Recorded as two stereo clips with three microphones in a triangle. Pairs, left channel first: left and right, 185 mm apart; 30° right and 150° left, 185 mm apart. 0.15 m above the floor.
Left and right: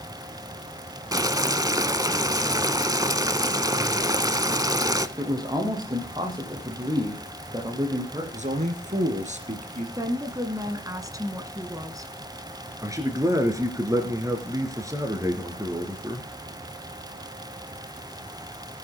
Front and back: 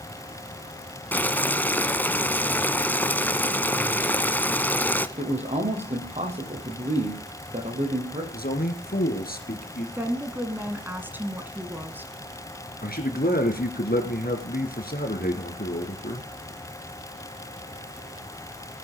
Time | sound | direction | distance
1.1 | boiling | 90° right | 0.7 m
5.2 | a man speaking | 160° right | 4.5 m
8.3 | a man speaking | 50° right | 2.5 m
9.9 | a woman speaking | 140° right | 1.5 m
12.8 | a man speaking | 20° right | 3 m